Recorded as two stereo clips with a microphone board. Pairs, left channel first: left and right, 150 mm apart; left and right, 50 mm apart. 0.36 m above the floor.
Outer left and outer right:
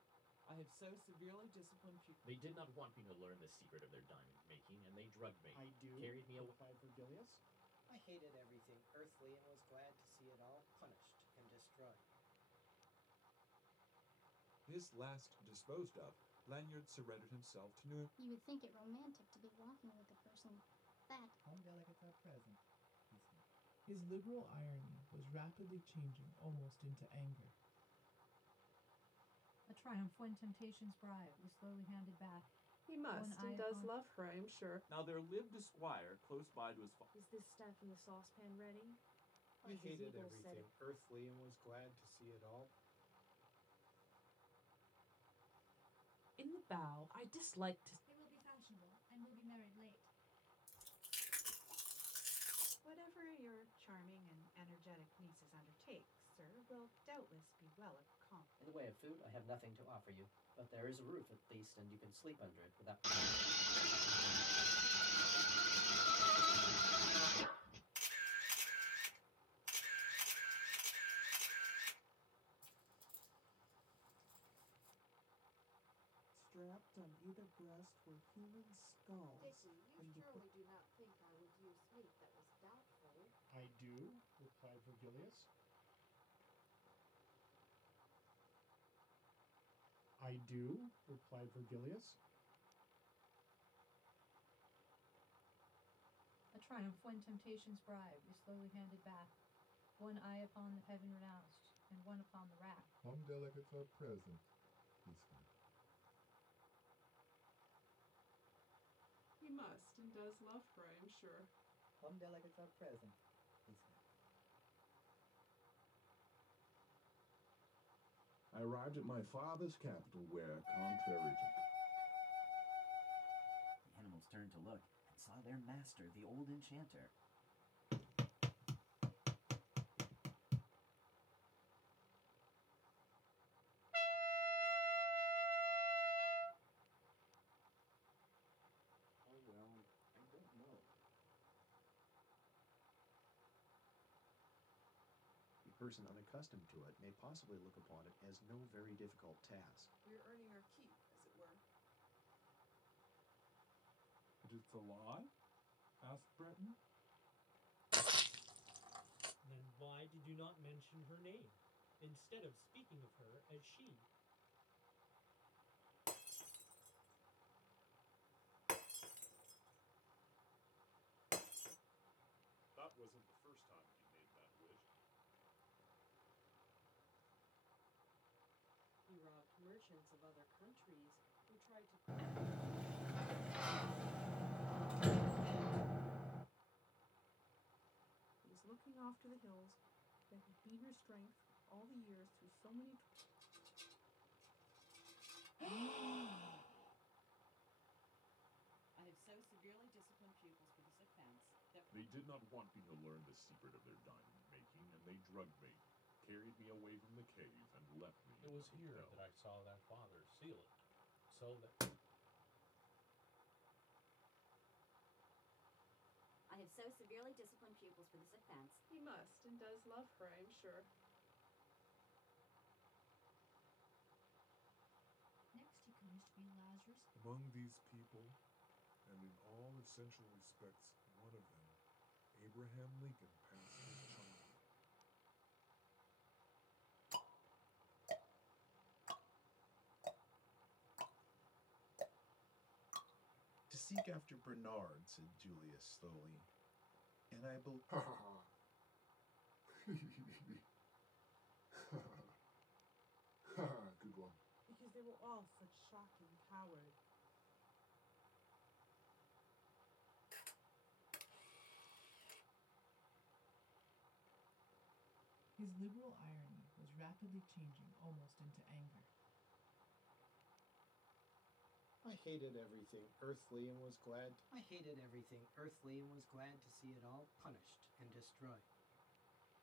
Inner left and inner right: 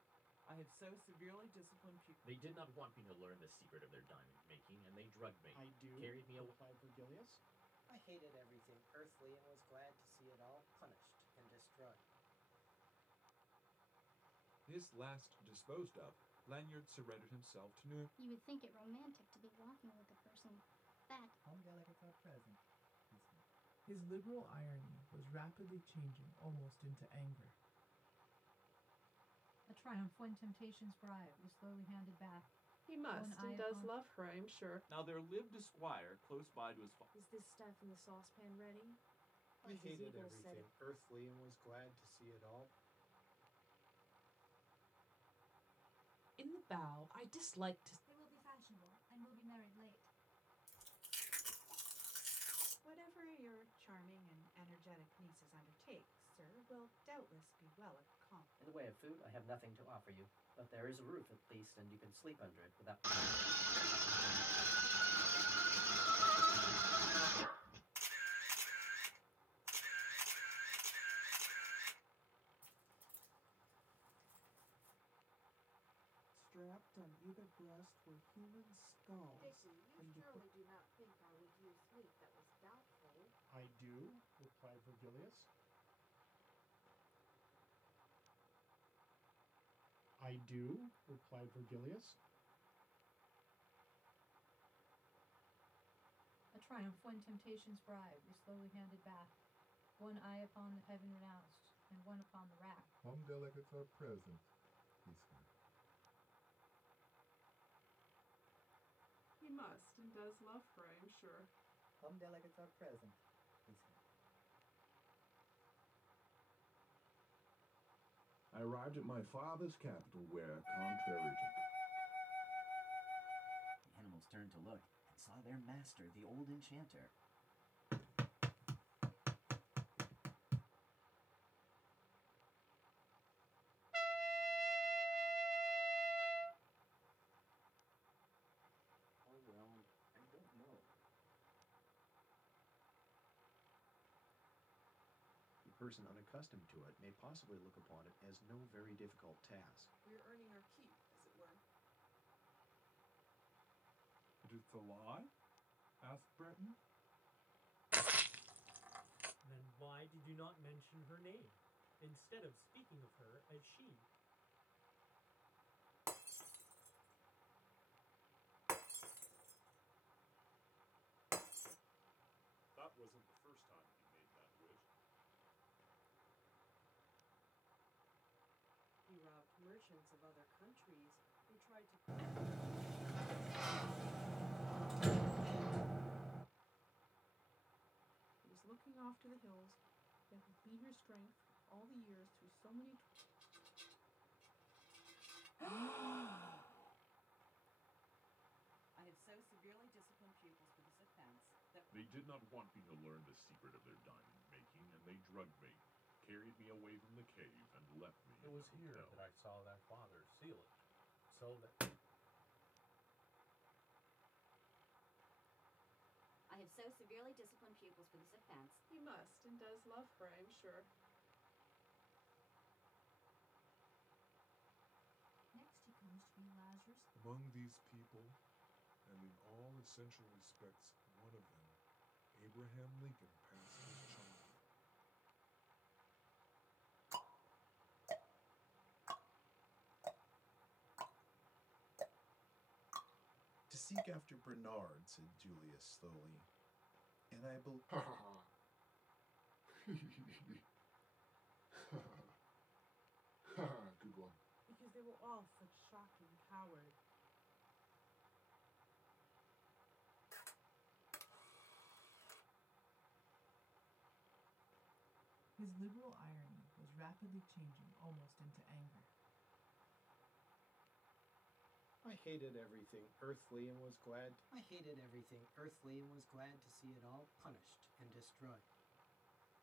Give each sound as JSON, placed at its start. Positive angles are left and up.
{"t": 0.5, "sound": "a woman speaking", "side_deg": -35, "distance_m": 1.2}
{"t": 2.2, "sound": "a man speaking", "side_deg": -30, "distance_m": 1.1}
{"t": 5.5, "sound": "a man speaking", "side_deg": 15, "distance_m": 1.1}
{"t": 7.9, "sound": "a man speaking", "side_deg": -60, "distance_m": 1.7}
{"t": 14.7, "sound": "a man speaking", "side_deg": -25, "distance_m": 0.9}
{"t": 18.2, "sound": "a woman speaking", "side_deg": 25, "distance_m": 0.8}
{"t": 21.4, "sound": "a man speaking", "side_deg": -60, "distance_m": 2.0}
{"t": 23.9, "sound": "a woman speaking", "side_deg": 50, "distance_m": 1.6}
{"t": 29.7, "sound": "a woman speaking", "side_deg": 20, "distance_m": 1.7}
{"t": 32.9, "sound": "a woman speaking", "side_deg": -20, "distance_m": 0.8}
{"t": 34.9, "sound": "a man speaking", "side_deg": 20, "distance_m": 1.1}
{"t": 37.1, "sound": "a woman speaking", "side_deg": 10, "distance_m": 1.0}
{"t": 39.6, "sound": "a man speaking", "side_deg": 10, "distance_m": 1.6}
{"t": 46.4, "sound": "a woman speaking", "side_deg": -10, "distance_m": 0.8}
{"t": 48.1, "sound": "a woman speaking", "side_deg": -65, "distance_m": 2.0}
{"t": 50.7, "sound": "chewing", "side_deg": 0, "distance_m": 1.9}
{"t": 52.8, "sound": "a woman speaking", "side_deg": -5, "distance_m": 1.4}
{"t": 58.6, "sound": "a man speaking", "side_deg": -40, "distance_m": 1.9}
{"t": 63.0, "sound": "a scream", "side_deg": -50, "distance_m": 1.7}
{"t": 68.0, "sound": "a camera shutter", "side_deg": -55, "distance_m": 2.5}
{"t": 72.6, "sound": "keys jangling", "side_deg": -35, "distance_m": 1.0}
{"t": 76.3, "sound": "a woman speaking", "side_deg": -20, "distance_m": 1.2}
{"t": 79.4, "sound": "a woman speaking", "side_deg": -25, "distance_m": 1.8}
{"t": 83.5, "sound": "a man speaking", "side_deg": -65, "distance_m": 1.9}
{"t": 90.2, "sound": "a man speaking", "side_deg": -20, "distance_m": 1.0}
{"t": 96.5, "sound": "a woman speaking", "side_deg": -5, "distance_m": 1.5}
{"t": 103.0, "sound": "a man speaking", "side_deg": -50, "distance_m": 2.5}
{"t": 109.4, "sound": "a woman speaking", "side_deg": 40, "distance_m": 1.4}
{"t": 112.0, "sound": "a man speaking", "side_deg": -40, "distance_m": 1.9}
{"t": 118.5, "sound": "a man speaking", "side_deg": -25, "distance_m": 1.1}
{"t": 120.6, "sound": "a flute", "side_deg": 35, "distance_m": 1.2}
{"t": 123.8, "sound": "a man speaking", "side_deg": -15, "distance_m": 1.7}
{"t": 127.9, "sound": "hammering", "side_deg": -50, "distance_m": 0.9}
{"t": 133.9, "sound": "a trumpet", "side_deg": -10, "distance_m": 1.0}
{"t": 139.2, "sound": "a man speaking", "side_deg": -50, "distance_m": 1.8}
{"t": 145.7, "sound": "a man speaking", "side_deg": 20, "distance_m": 0.9}
{"t": 150.0, "sound": "a woman speaking", "side_deg": 0, "distance_m": 1.6}
{"t": 154.4, "sound": "a man speaking", "side_deg": -30, "distance_m": 1.1}
{"t": 157.9, "sound": "a splash", "side_deg": -35, "distance_m": 0.5}
{"t": 159.4, "sound": "a woman speaking", "side_deg": 50, "distance_m": 1.5}
{"t": 166.1, "sound": "breaking glass", "side_deg": -55, "distance_m": 1.2}
{"t": 172.8, "sound": "a man speaking", "side_deg": 0, "distance_m": 1.8}
{"t": 179.1, "sound": "a woman speaking", "side_deg": -35, "distance_m": 1.5}
{"t": 182.1, "sound": "a sliding door", "side_deg": -5, "distance_m": 0.6}
{"t": 188.4, "sound": "a woman speaking", "side_deg": 15, "distance_m": 1.1}
{"t": 193.2, "sound": "a rattle", "side_deg": -20, "distance_m": 1.5}
{"t": 195.6, "sound": "a gasp", "side_deg": 55, "distance_m": 0.9}
{"t": 198.9, "sound": "a woman speaking", "side_deg": -50, "distance_m": 2.0}
{"t": 201.9, "sound": "a man speaking", "side_deg": -25, "distance_m": 1.2}
{"t": 208.4, "sound": "a man speaking", "side_deg": 40, "distance_m": 1.6}
{"t": 211.8, "sound": "a door slam", "side_deg": -25, "distance_m": 0.5}
{"t": 216.5, "sound": "a woman speaking", "side_deg": 15, "distance_m": 1.0}
{"t": 218.9, "sound": "a woman speaking", "side_deg": -5, "distance_m": 1.7}
{"t": 225.5, "sound": "a woman speaking", "side_deg": -55, "distance_m": 2.5}
{"t": 227.2, "sound": "a man speaking", "side_deg": -15, "distance_m": 0.8}
{"t": 233.5, "sound": "snoring", "side_deg": -65, "distance_m": 2.0}
{"t": 237.1, "sound": "ticking", "side_deg": -65, "distance_m": 0.9}
{"t": 243.7, "sound": "a man speaking", "side_deg": 5, "distance_m": 1.2}
{"t": 247.9, "sound": "laughter", "side_deg": -20, "distance_m": 1.1}
{"t": 254.7, "sound": "a woman speaking", "side_deg": -30, "distance_m": 0.9}
{"t": 260.3, "sound": "a camera shutter", "side_deg": 75, "distance_m": 0.9}
{"t": 265.6, "sound": "a woman speaking", "side_deg": -60, "distance_m": 2.5}
{"t": 272.0, "sound": "a man speaking", "side_deg": 30, "distance_m": 0.9}
{"t": 274.5, "sound": "a man speaking", "side_deg": -5, "distance_m": 1.8}